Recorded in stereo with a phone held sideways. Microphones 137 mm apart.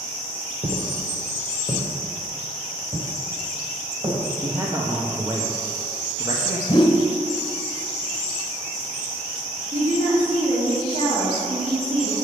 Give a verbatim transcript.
He has not long to wait. Rest You do not see the new shallows. You can see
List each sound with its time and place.
0.6 s footsteps: 30° right (ahead or behind), 1.7 m; by 4.2 s 45° right (ahead or behind), 4.5 m
4.4 s a man speaking: 30° right (ahead or behind), 0.8 m
6.7 s a whoosh: 35° left (ahead or behind), 0.5 m
9.7 s a woman speaking: 70° right (ahead or behind), 3 m